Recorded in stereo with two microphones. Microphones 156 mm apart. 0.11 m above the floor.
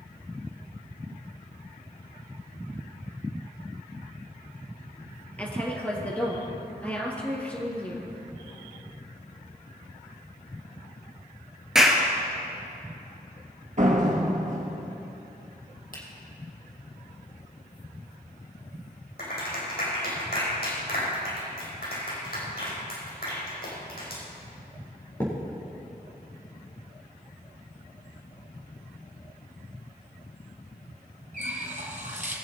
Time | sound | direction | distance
5.4 | a woman speaking | 10° left (ahead or behind) | 2.5 m
11.8 | a clap | 5° right (ahead or behind) | 2.0 m
13.8 | a door slam | 50° right (ahead or behind) | 1.6 m
15.9 | a finger snap | 60° left (ahead or behind) | 2.5 m
19.2 | a clap | 75° left (ahead or behind) | 4.5 m
25.2 | a thud | 20° left (ahead or behind) | 4 m
31.3 | a running tap | 50° right (ahead or behind) | 2.5 m